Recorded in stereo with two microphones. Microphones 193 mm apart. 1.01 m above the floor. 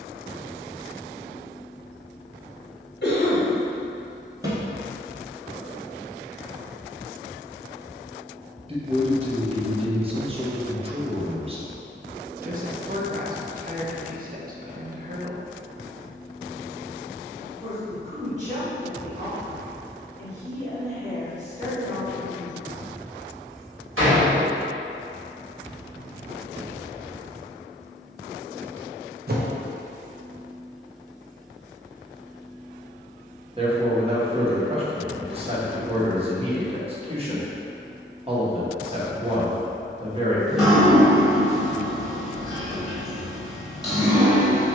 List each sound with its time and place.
3.0 s a cough: 55° left (ahead or behind), 1.3 m
4.4 s a thud: 20° right (ahead or behind), 1.0 m
8.7 s a man speaking: 30° right (ahead or behind), 0.7 m
12.4 s a woman speaking: 45° right (ahead or behind), 0.6 m
17.4 s a woman speaking: 35° right (ahead or behind), 1.8 m
24.0 s a door slam: 85° right, 1.4 m
29.3 s a whoosh: 50° right (ahead or behind), 0.5 m
33.6 s a man speaking: 30° right (ahead or behind), 1.0 m
40.5 s dripping: 5° right (ahead or behind), 1.2 m